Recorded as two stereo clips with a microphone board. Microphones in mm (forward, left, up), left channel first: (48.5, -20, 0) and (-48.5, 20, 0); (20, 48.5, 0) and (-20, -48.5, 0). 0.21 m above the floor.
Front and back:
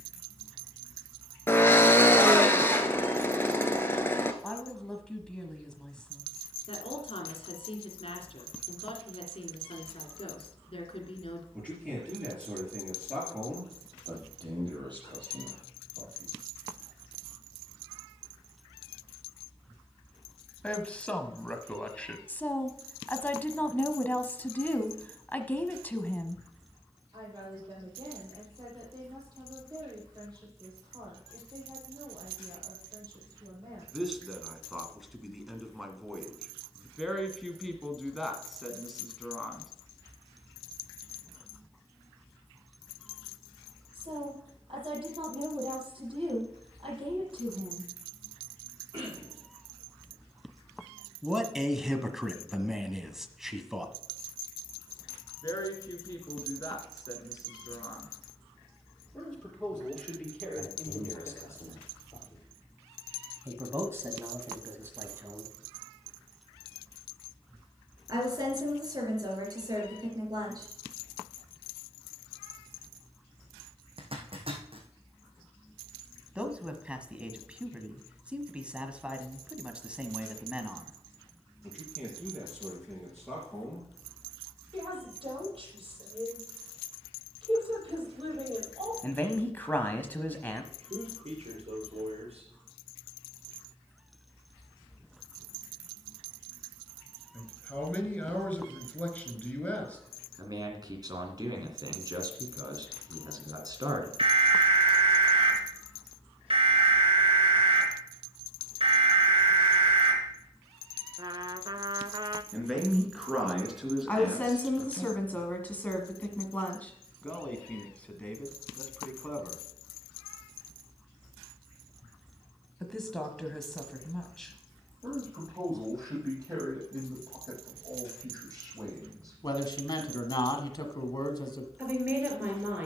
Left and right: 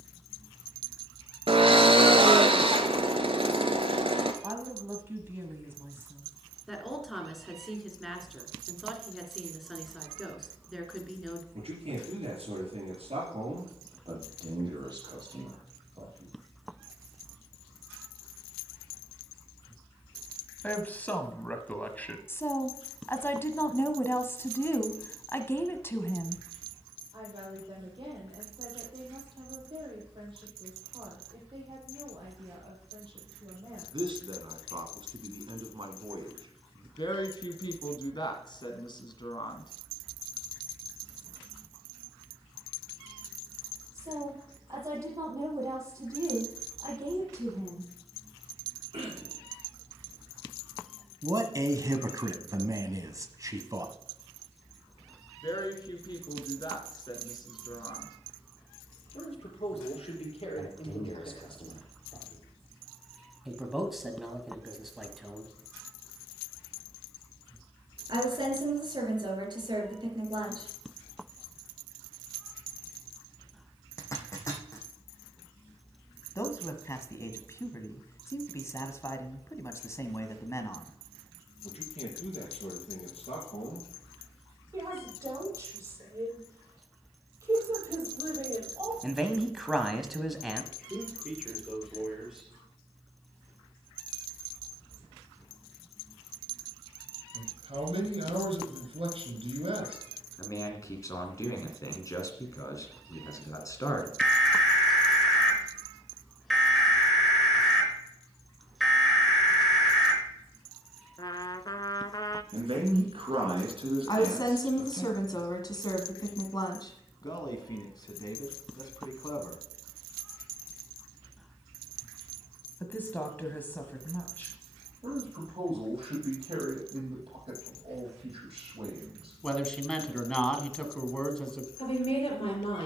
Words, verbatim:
I would have loved you dearly as my son. That old Thomas had seen his master and thought he had seen the Sunnyside ghost. There could be no... But you can't do that sort of thing at Stockholm. A dangerous customer, Bucky. I have some recollection. So, as I did not know what else to do, I gave it to him. I rallied them again and said that they must have a very friendshipless heart if they had no idea of friendship to a man. This, then, I thought, was to be the end of my voyage. Very few people do that, said Missus Durand. So, as I did not know what else to do, I gave it to him. What a hypocrite the man is, she thought. Very few people do that, said Missus Durand. Her proposal should be carried into the customer. He provoked, said Malik in a business-like tone. I will send some of the servants over to serve the picnic lunch. Those who have passed the age of puberty seem to be satisfied in pretty much the same way that the men are. But you can't do that sort of thing in Stockholm. Why don't you say? Keeps up his living and all. In vain he cries to his aunt. Whose creatures, those lawyers? How many hours of reflection do you ask? A man keeps on doing a thing just because he hasn't got started. In vain he cries to his I would send some of the servants over to serve the picnic lunch. Golly, Phoenix, said David. That's pretty clever. But this doctor has suffered much. Hers proposal should be carried in the pocket of all future swains. Whether she meant it or not, he took her words as a... Having made up my mind,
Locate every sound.
1.5 s a drill: 90° right, 1.1 m
4.4 s a woman speaking: 95° right, 1.3 m
6.7 s a woman speaking: 25° right, 2.5 m
11.5 s a man speaking: 130° right, 4.5 m
14.1 s a man speaking: 160° right, 5.5 m
20.6 s a man speaking: 30° left, 1.1 m
22.3 s a woman speaking: 30° left, 1.0 m
27.1 s a woman speaking: 155° right, 6 m
33.9 s a man speaking: 115° right, 1.8 m
37.0 s a woman speaking: 65° left, 1.4 m
43.9 s a woman speaking: 170° right, 7 m
48.9 s throat clearing: 150° right, 6.5 m
51.2 s a man speaking: 120° right, 1.2 m
55.4 s a woman speaking: 25° left, 2.5 m
59.1 s a man speaking: 60° left, 5 m
60.5 s a man speaking: 40° left, 4.5 m
63.5 s a man speaking: 160° left, 1.2 m
68.1 s a woman speaking: 155° right, 4.5 m
74.0 s a zipper: 130° left, 2.5 m
76.3 s a man speaking: 90° left, 1.4 m
81.6 s a man speaking: 60° left, 4.5 m
84.7 s a woman speaking: 170° right, 7.5 m
89.0 s a man speaking: 30° right, 0.9 m
90.8 s a man speaking: 165° left, 4 m
97.3 s a man speaking: 100° right, 3.5 m
100.4 s a man speaking: 115° left, 2.5 m
104.2 s an alarm: 160° left, 4 m
111.2 s a trumpet: 115° left, 0.6 m
112.5 s a man speaking: 120° right, 3 m
114.1 s a woman speaking: 45° left, 1.6 m
117.2 s a man speaking: 50° left, 2 m
122.8 s a woman speaking: 55° left, 1.4 m
125.0 s a man speaking: 145° right, 7 m
129.4 s a man speaking: 15° right, 1.4 m
131.8 s a woman speaking: 85° left, 4 m